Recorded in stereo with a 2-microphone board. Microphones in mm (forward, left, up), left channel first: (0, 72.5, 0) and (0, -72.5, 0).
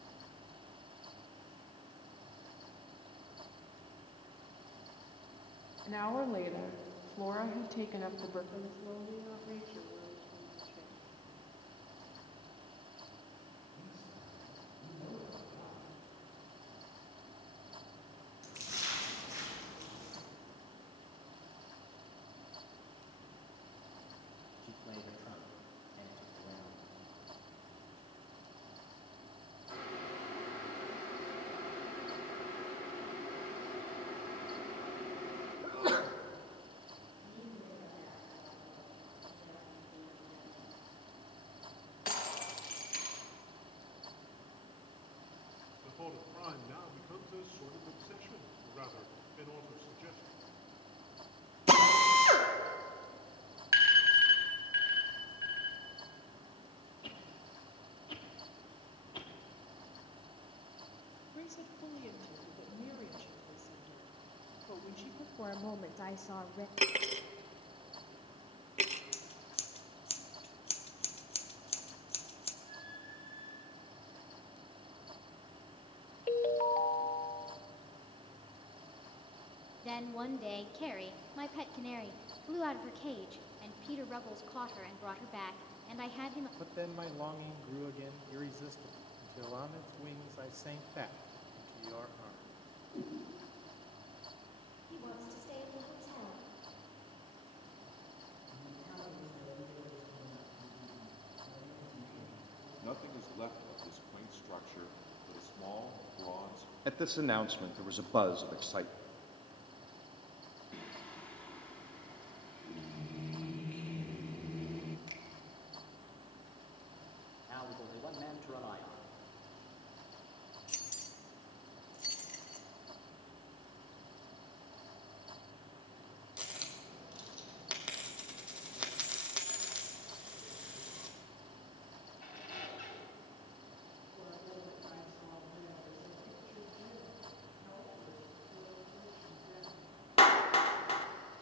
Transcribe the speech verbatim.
An hour later, Flora had taken up the book and slowly outreaching rose from her chair. She played her trumpet and took around. The thought of crime now becomes a sort of obsession, or rather, an auto-suggestion. Grace had fully intended that Miriam should play center, but when she performed for a moment, I saw Rick. Then one day, Carrie, my pet canary, flew out of her cage, and Peter Ruggles caught her and brought her back, and I had him. But then my longing grew again irresistible, until on its wings I sank back into your arms. He wants to stay at the hotel. Nothing is left of this quaint structure but a small bronze. At this announcement, there was a buzz of excitement. Now with only one man to rely on.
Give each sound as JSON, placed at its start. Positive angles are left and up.
{"t": 5.8, "sound": "a woman speaking", "side_deg": 20, "distance_m": 1.0}
{"t": 8.5, "sound": "a woman speaking", "side_deg": 5, "distance_m": 1.0}
{"t": 13.7, "sound": "a man speaking", "side_deg": 70, "distance_m": 5.0}
{"t": 18.4, "sound": "a splash", "side_deg": -20, "distance_m": 3.5}
{"t": 24.6, "sound": "a man speaking", "side_deg": 30, "distance_m": 1.3}
{"t": 29.7, "sound": "boiling", "side_deg": 15, "distance_m": 7.0}
{"t": 35.6, "sound": "a sneeze", "side_deg": -35, "distance_m": 1.0}
{"t": 37.2, "sound": "a woman speaking", "side_deg": -50, "distance_m": 8.5}
{"t": 42.0, "sound": "breaking glass", "side_deg": 75, "distance_m": 2.0}
{"t": 45.8, "sound": "a man speaking", "side_deg": -10, "distance_m": 1.5}
{"t": 51.7, "sound": "a drill", "side_deg": -40, "distance_m": 1.3}
{"t": 53.7, "sound": "an alarm", "side_deg": -20, "distance_m": 3.5}
{"t": 57.0, "sound": "a whoosh", "side_deg": 30, "distance_m": 1.5}
{"t": 61.4, "sound": "a woman speaking", "side_deg": 45, "distance_m": 1.4}
{"t": 65.4, "sound": "a woman speaking", "side_deg": 20, "distance_m": 0.5}
{"t": 66.8, "sound": "cutlery clinking", "side_deg": -50, "distance_m": 0.5}
{"t": 69.1, "sound": "scissors", "side_deg": 40, "distance_m": 0.7}
{"t": 72.6, "sound": "a squeak", "side_deg": -40, "distance_m": 8.0}
{"t": 76.3, "sound": "a ringtone", "side_deg": 60, "distance_m": 0.7}
{"t": 79.8, "sound": "a woman speaking", "side_deg": 0, "distance_m": 0.8}
{"t": 86.6, "sound": "a man speaking", "side_deg": -20, "distance_m": 0.8}
{"t": 92.9, "sound": "a whoosh", "side_deg": 45, "distance_m": 3.5}
{"t": 94.9, "sound": "a woman speaking", "side_deg": 45, "distance_m": 3.0}
{"t": 98.5, "sound": "a man speaking", "side_deg": 20, "distance_m": 5.5}
{"t": 102.8, "sound": "a man speaking", "side_deg": 45, "distance_m": 1.0}
{"t": 106.8, "sound": "a man speaking", "side_deg": -30, "distance_m": 0.6}
{"t": 110.7, "sound": "singing", "side_deg": 10, "distance_m": 0.9}
{"t": 115.1, "sound": "a finger snap", "side_deg": -30, "distance_m": 1.0}
{"t": 117.5, "sound": "a man speaking", "side_deg": 20, "distance_m": 1.7}
{"t": 120.7, "sound": "keys jangling", "side_deg": 55, "distance_m": 1.2}
{"t": 126.4, "sound": "a dropped coin", "side_deg": -10, "distance_m": 1.7}
{"t": 132.2, "sound": "a squeak", "side_deg": 60, "distance_m": 2.5}
{"t": 134.1, "sound": "a woman speaking", "side_deg": -15, "distance_m": 7.0}
{"t": 140.2, "sound": "a clap", "side_deg": 40, "distance_m": 1.1}